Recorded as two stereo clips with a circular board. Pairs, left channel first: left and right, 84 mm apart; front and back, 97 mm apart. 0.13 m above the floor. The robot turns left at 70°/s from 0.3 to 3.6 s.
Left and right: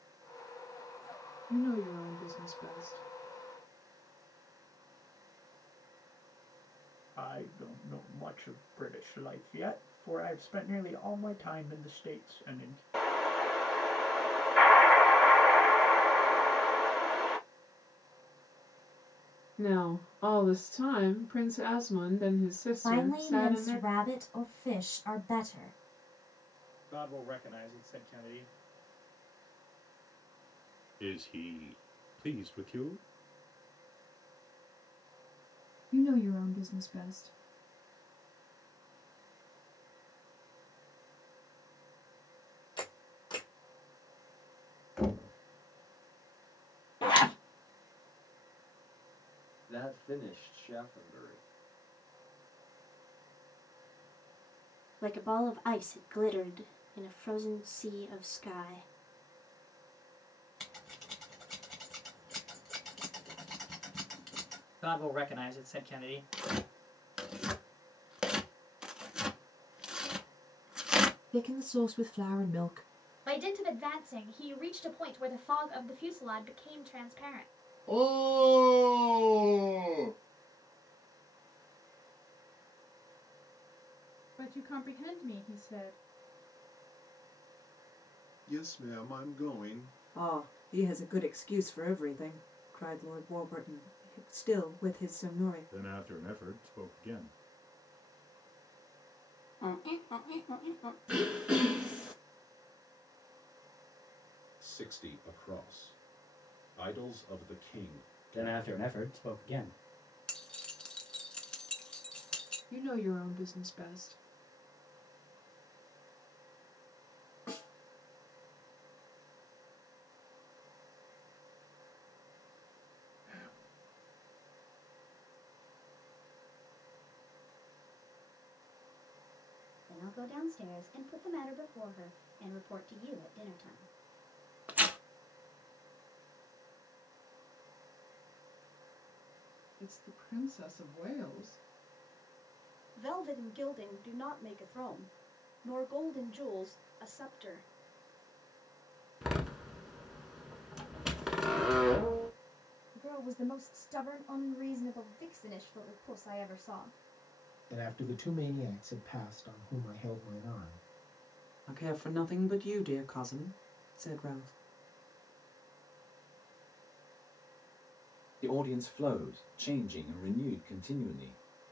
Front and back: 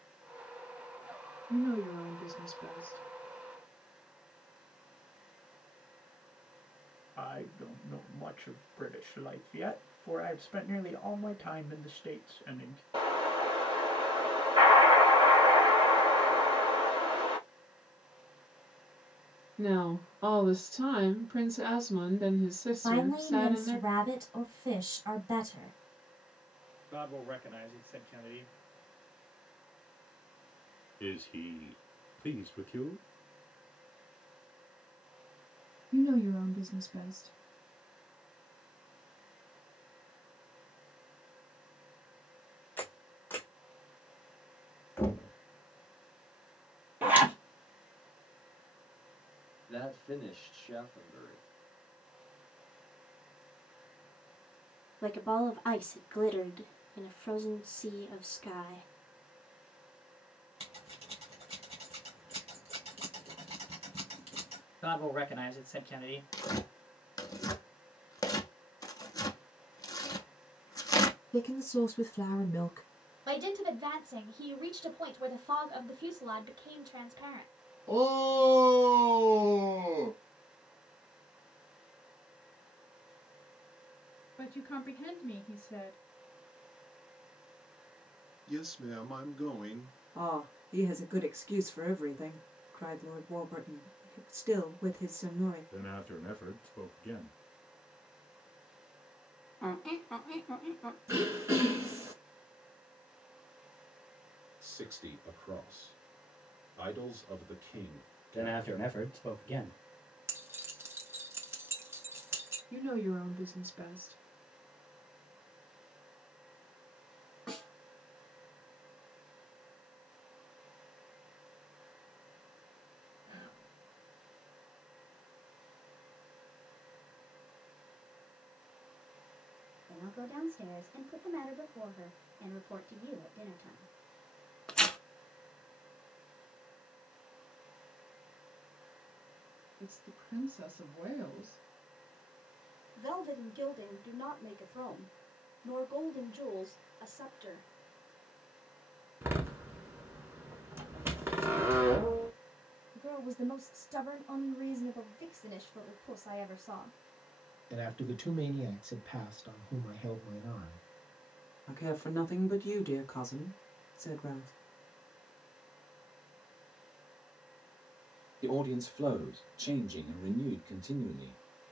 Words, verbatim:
You know your own business best. I don't know much of British life yet, for I have spent nearly all my time in the States and in... Now, all this time, Prince Asmund and his sister Finally, sat in their... rabbit or fish are better. God will recognize it, said Kennedy. Is he pleased with you? You know your own business best. That finished Shaphambury. Like a ball of ice it glittered in a frozen sea of sky. God will recognize it, said Kennedy. Thicken the sauce with flour and milk. By dint of advancing, he reached a point where the fog of the fusillade became transparent. Oh! But you comprehend me, he said. Yes, ma'am, I'm going. Ah, he has a good excuse for everything, cried Lord Warburton, still with his seniority. Then after an effort, spoke again. Sixty across. Idols of the King. Then after an effort, spoke again. You know your own business best. Then I'll go downstairs and put the matter before her and report to you at dinner time. It's the Princess of Wales. Velvet and gilding do not make a throne, nor gold and jewels a scepter. The girl was the most stubborn, unreasonable, vixenish little puss I ever saw. And after the two maniacs had passed on whom I held mine eye... I care for nothing but you, dear cousin, said Ralph. The audience flowed, changing and renewed continually.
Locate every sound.
1.5 s a woman speaking: 150° left, 1.2 m; by 3.0 s 45° left, 1.2 m
7.2 s a man speaking: 70° left, 2 m
12.9 s an explosion: 175° left, 1.7 m
19.6 s a woman speaking: 140° left, 1.4 m
22.8 s a woman speaking: 135° left, 2.5 m
26.9 s a man speaking: 120° left, 2.0 m
31.0 s a man speaking: 30° right, 1.0 m
35.9 s a woman speaking: 135° left, 2.5 m
42.8 s a camera shutter: 70° left, 1.0 m
45.0 s knocking: 15° left, 0.8 m
47.0 s a zipper: 110° left, 1.3 m
49.7 s a man speaking: 85° left, 1.4 m
55.0 s a woman speaking: 55° left, 1.1 m
60.6 s scissors: straight behind, 1.5 m
64.8 s a man speaking: straight ahead, 1.7 m
66.3 s tearing paper: 15° right, 0.5 m
71.3 s a woman speaking: 30° right, 1.7 m
73.3 s a woman speaking: 160° right, 1.5 m
77.9 s a shout: 150° right, 1.6 m
84.4 s a woman speaking: 70° left, 2 m
88.5 s a man speaking: 95° left, 1.2 m
90.2 s a woman speaking: 135° left, 1.6 m
95.7 s a man speaking: 55° right, 1.1 m
99.6 s a squeak: 80° left, 0.7 m
101.1 s throat clearing: 160° right, 1.6 m
104.6 s a man speaking: 130° left, 2 m
108.3 s a man speaking: 65° left, 2.0 m
110.3 s keys jangling: 160° left, 0.8 m
112.7 s a woman speaking: 155° left, 1.4 m
117.5 s a snare drum: 75° left, 1.7 m
123.2 s whispering: 175° right, 2 m
129.9 s a woman speaking: 155° left, 1.6 m
134.7 s tearing paper: 70° right, 0.5 m
139.8 s a woman speaking: 135° left, 1.6 m
143.0 s a woman speaking: 175° right, 1.6 m
149.2 s a door slam: 165° right, 0.8 m
152.9 s a woman speaking: 130° left, 2.5 m
157.7 s a man speaking: 105° left, 2 m
161.7 s a woman speaking: 15° left, 1.3 m
168.4 s a man speaking: 145° left, 2 m